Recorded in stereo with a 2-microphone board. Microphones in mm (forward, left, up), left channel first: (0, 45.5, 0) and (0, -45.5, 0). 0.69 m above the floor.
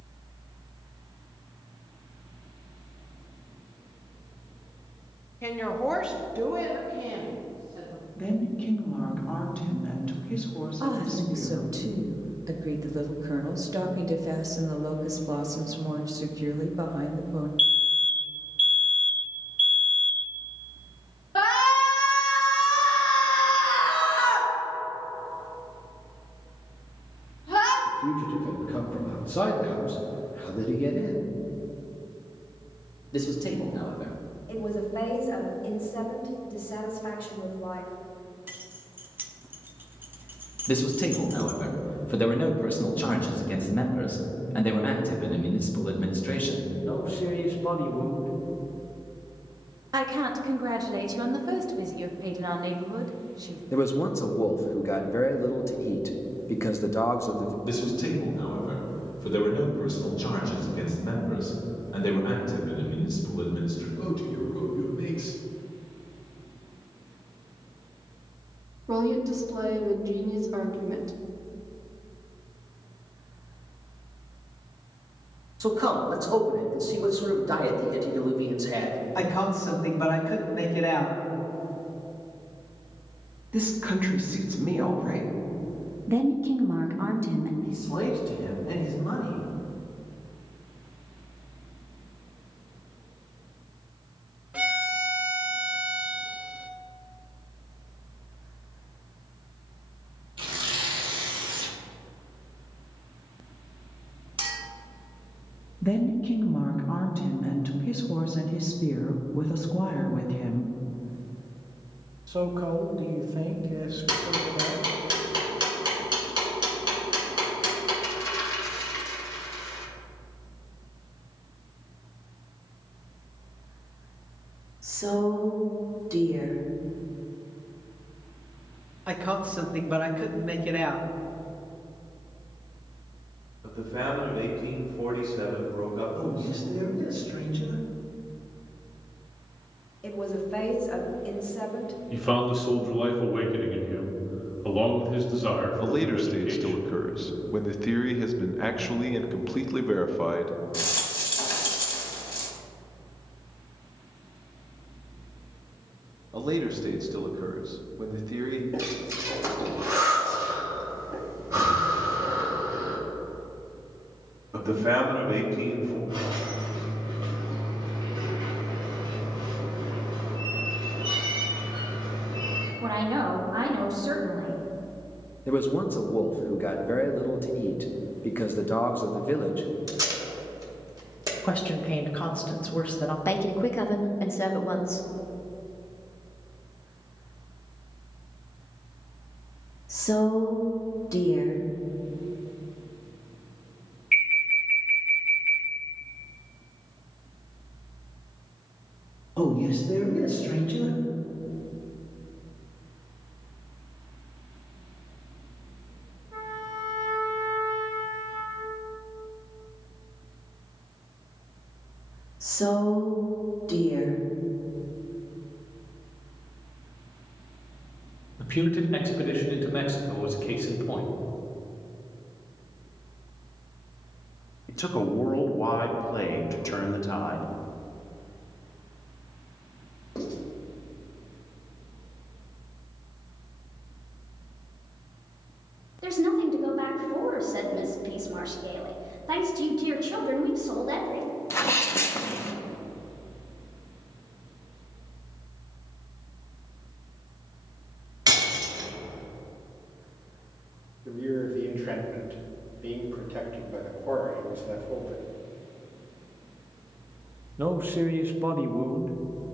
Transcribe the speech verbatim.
Can your horse do it or can he? Said the Then King Lark armed him and took his horse and I his think spear. so too, agreed the little colonel, stopping to fasten the locust blossoms more securely behind the pony. The fugitive had come from outside the house. How did he get in? This was Tingle, however. It was a phase of incessant dissatisfaction with life. This was Tingle, however, for there were no personal charges against the members, and they were active in the municipal administration. No serious body wound. I can't congratulate you on the first visit you've paid in our neighborhood. She... There was once a wolf who got very little to eat because the dogs of the... This was Tingle, however, for there were no personal charges against the members, and they were active in the municipal administration. Oh, to your good, your mates. Brilliant display of ingenious argument. So come, let's open it and see what sort of diet the antediluvians had. I caught something, but I couldn't make it out. This country suits me all right. Then King Lark armed him. Be slaves to him and his money. Then King Lark armed him and took his horse and his spear, with a squire with him. So cold, do you think? asked Crossback. So dear. I caught something, but I couldn't make it out. But the famine of eighteen forty-seven broke up. Oh, yes, there is, stranger. It was a phase of incessant. He found the soldier life awakening in him, along with his desire for a later stage still occurs, when the theory has been actually and completely verified. A later stage still occurs, when the theory... But the famine of eighteen forty... What I know, I know certainly. There was once a wolf who got very little to eat because the dogs of the village... Question pained Constance worse than a... Bake in a quick oven and serve at once. So dear. Oh, yes, there is, stranger. So dear. The punitive expedition into Mexico was a case in point. It took a worldwide plague to turn the tide. There's nothing to go back for, said Miss Peasemarsh gaily. Thanks to you dear children, we've sold everything. The rear of the entrapment, being protected by the quarry, was left open. No serious body wound.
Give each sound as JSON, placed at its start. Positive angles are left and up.
{"t": 5.4, "sound": "a woman speaking", "side_deg": 30, "distance_m": 0.6}
{"t": 8.2, "sound": "a woman speaking", "side_deg": 15, "distance_m": 1.2}
{"t": 10.8, "sound": "a woman speaking", "side_deg": -40, "distance_m": 0.8}
{"t": 17.6, "sound": "a fire alarm", "side_deg": -10, "distance_m": 1.6}
{"t": 21.4, "sound": "a shout", "side_deg": 60, "distance_m": 1.6}
{"t": 27.9, "sound": "a man speaking", "side_deg": 20, "distance_m": 0.7}
{"t": 33.1, "sound": "a man speaking", "side_deg": 45, "distance_m": 1.4}
{"t": 34.5, "sound": "a woman speaking", "side_deg": 65, "distance_m": 1.7}
{"t": 38.5, "sound": "keys jangling", "side_deg": -20, "distance_m": 0.5}
{"t": 40.7, "sound": "a man speaking", "side_deg": 20, "distance_m": 0.9}
{"t": 46.8, "sound": "a man speaking", "side_deg": 25, "distance_m": 1.0}
{"t": 49.9, "sound": "a woman speaking", "side_deg": -45, "distance_m": 0.7}
{"t": 53.7, "sound": "a man speaking", "side_deg": 30, "distance_m": 0.5}
{"t": 57.6, "sound": "a man speaking", "side_deg": 50, "distance_m": 1.7}
{"t": 64.0, "sound": "a man speaking", "side_deg": 60, "distance_m": 2.0}
{"t": 68.9, "sound": "a woman speaking", "side_deg": -40, "distance_m": 0.9}
{"t": 75.6, "sound": "a man speaking", "side_deg": -45, "distance_m": 1.2}
{"t": 79.2, "sound": "a man speaking", "side_deg": 40, "distance_m": 2.0}
{"t": 83.5, "sound": "a woman speaking", "side_deg": -20, "distance_m": 1.0}
{"t": 86.1, "sound": "a woman speaking", "side_deg": -30, "distance_m": 0.7}
{"t": 87.6, "sound": "a man speaking", "side_deg": 60, "distance_m": 1.5}
{"t": 94.5, "sound": "a violin", "side_deg": -15, "distance_m": 0.5}
{"t": 100.4, "sound": "tearing paper", "side_deg": -65, "distance_m": 0.9}
{"t": 104.4, "sound": "a clink", "side_deg": -70, "distance_m": 1.0}
{"t": 105.8, "sound": "a woman speaking", "side_deg": 20, "distance_m": 0.6}
{"t": 112.3, "sound": "a man speaking", "side_deg": -50, "distance_m": 0.9}
{"t": 114.1, "sound": "ticking", "side_deg": -60, "distance_m": 1.9}
{"t": 118.0, "sound": "a dropped coin", "side_deg": 35, "distance_m": 2.0}
{"t": 124.8, "sound": "a woman speaking", "side_deg": -30, "distance_m": 1.5}
{"t": 129.1, "sound": "a man speaking", "side_deg": -15, "distance_m": 0.6}
{"t": 133.6, "sound": "a man speaking", "side_deg": -60, "distance_m": 2.0}
{"t": 136.2, "sound": "a man speaking", "side_deg": -65, "distance_m": 2.0}
{"t": 140.0, "sound": "a woman speaking", "side_deg": 10, "distance_m": 0.9}
{"t": 142.1, "sound": "a man speaking", "side_deg": 0, "distance_m": 1.2}
{"t": 145.8, "sound": "a man speaking", "side_deg": 0, "distance_m": 0.5}
{"t": 150.7, "sound": "a rattle", "side_deg": 65, "distance_m": 1.7}
{"t": 156.3, "sound": "a man speaking", "side_deg": -50, "distance_m": 0.7}
{"t": 158.7, "sound": "breathing", "side_deg": -35, "distance_m": 1.3}
{"t": 164.5, "sound": "a man speaking", "side_deg": -40, "distance_m": 1.5}
{"t": 166.1, "sound": "a squeak", "side_deg": -60, "distance_m": 1.6}
{"t": 172.8, "sound": "a woman speaking", "side_deg": -45, "distance_m": 0.8}
{"t": 175.5, "sound": "a man speaking", "side_deg": 20, "distance_m": 0.6}
{"t": 179.9, "sound": "tape being pulled", "side_deg": -45, "distance_m": 1.2}
{"t": 181.4, "sound": "a woman speaking", "side_deg": 15, "distance_m": 0.7}
{"t": 183.2, "sound": "a woman speaking", "side_deg": 25, "distance_m": 0.6}
{"t": 189.9, "sound": "a woman speaking", "side_deg": 35, "distance_m": 0.7}
{"t": 194.1, "sound": "an alarm", "side_deg": 0, "distance_m": 1.8}
{"t": 199.4, "sound": "a man speaking", "side_deg": 20, "distance_m": 2.0}
{"t": 206.3, "sound": "a trumpet", "side_deg": -50, "distance_m": 1.8}
{"t": 212.4, "sound": "a woman speaking", "side_deg": 30, "distance_m": 1.4}
{"t": 218.4, "sound": "a man speaking", "side_deg": 25, "distance_m": 1.1}
{"t": 224.7, "sound": "a man speaking", "side_deg": 35, "distance_m": 0.7}
{"t": 230.2, "sound": "writing", "side_deg": 45, "distance_m": 1.4}
{"t": 236.0, "sound": "a woman speaking", "side_deg": -50, "distance_m": 1.0}
{"t": 241.5, "sound": "a sneeze", "side_deg": 30, "distance_m": 0.6}
{"t": 248.3, "sound": "breaking glass", "side_deg": -45, "distance_m": 0.5}
{"t": 251.1, "sound": "a man speaking", "side_deg": -20, "distance_m": 1.3}
{"t": 257.6, "sound": "a man speaking", "side_deg": -25, "distance_m": 0.5}